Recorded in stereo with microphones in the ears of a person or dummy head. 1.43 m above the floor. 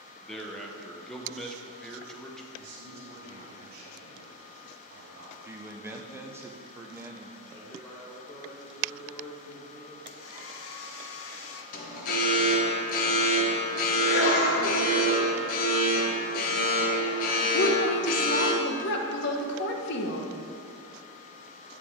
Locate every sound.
0.2 s a man speaking: centre (ahead or behind), 0.8 m
2.5 s a man speaking: 50° right (ahead or behind), 2.5 m
5.5 s a man speaking: 10° right (ahead or behind), 0.7 m
7.5 s a man speaking: 10° left (ahead or behind), 1.5 m
10.1 s a hair dryer: 70° left (ahead or behind), 0.8 m
11.7 s an alarm: 45° left (ahead or behind), 1.2 m
17.5 s a woman speaking: 60° left (ahead or behind), 1.1 m